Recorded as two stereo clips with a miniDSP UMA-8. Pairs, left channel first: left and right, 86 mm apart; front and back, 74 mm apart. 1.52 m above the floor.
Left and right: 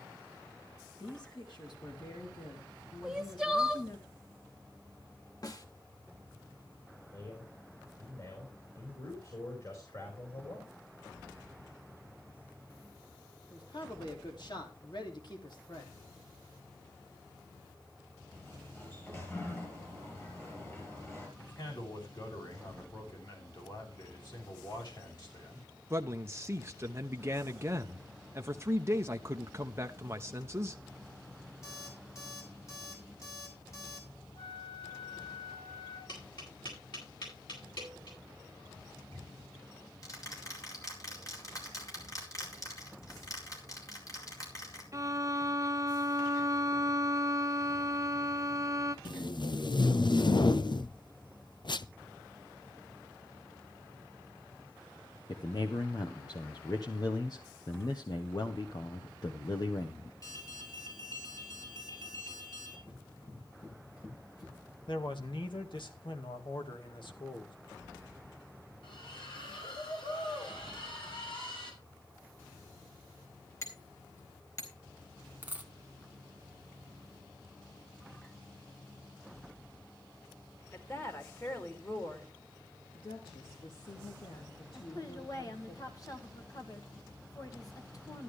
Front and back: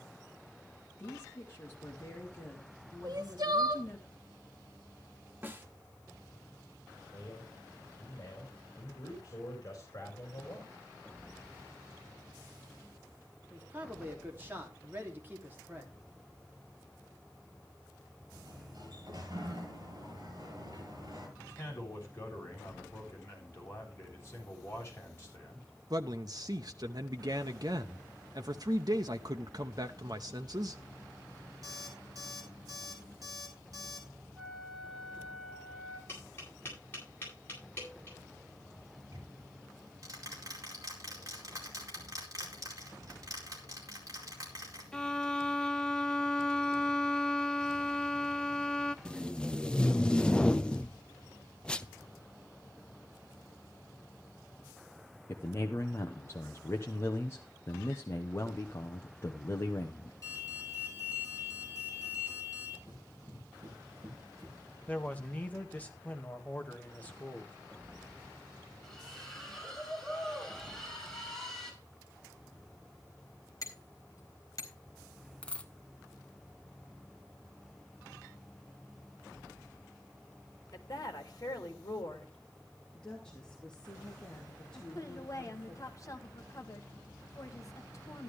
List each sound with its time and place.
1.0 s a woman speaking: 60° left, 3.5 m
3.0 s crying: 175° right, 2.0 m
5.4 s a snare drum: 120° left, 1.6 m
7.1 s a man speaking: 50° left, 5 m
13.5 s a man speaking: 120° left, 3 m
18.3 s a sliding door: 150° left, 7.5 m
21.4 s a man speaking: 60° left, 7 m
25.9 s a man speaking: 150° right, 0.8 m
31.6 s an alarm clock: 140° left, 7.5 m
34.4 s a flute: 85° left, 9.5 m
36.1 s tapping: 65° left, 9.5 m
39.1 s ticking: 135° left, 4.5 m
44.9 s a violin: 75° right, 0.6 m
49.0 s tape being pulled: 75° left, 0.6 m
55.3 s a man speaking: 55° left, 1.1 m
60.2 s an alarm: 45° left, 5.5 m
62.9 s running footsteps: 115° left, 8.5 m; by 64.6 s 135° left, 8 m
64.9 s a man speaking: 70° left, 1.9 m
68.8 s a splash: 85° left, 5.5 m
73.6 s hammering: 40° left, 4 m
75.4 s a dropped coin: 55° right, 1.0 m
80.7 s a woman speaking: 35° left, 2.5 m
82.9 s a woman speaking: 80° left, 2.5 m
84.7 s a woman speaking: 45° left, 1.8 m